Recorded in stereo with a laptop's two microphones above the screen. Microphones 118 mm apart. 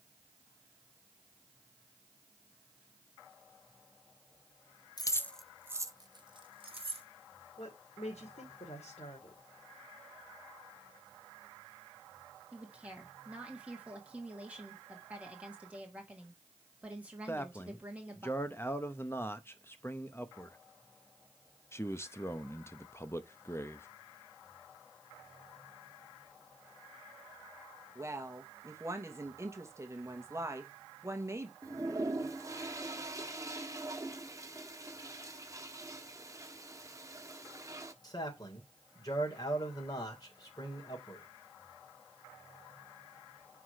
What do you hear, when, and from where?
5.0 s keys jangling: 35° left (ahead or behind), 0.6 m; by 7.1 s 55° right (ahead or behind), 1.7 m
7.6 s a woman speaking: 65° left (ahead or behind), 2.5 m
12.5 s a woman speaking: 10° right (ahead or behind), 1.5 m
17.3 s a man speaking: 20° left (ahead or behind), 0.7 m
21.7 s a man speaking: 20° left (ahead or behind), 0.8 m
27.9 s a woman speaking: 25° right (ahead or behind), 1.2 m
31.6 s a toilet flushing: 30° right (ahead or behind), 0.7 m
38.0 s a man speaking: 35° left (ahead or behind), 3.5 m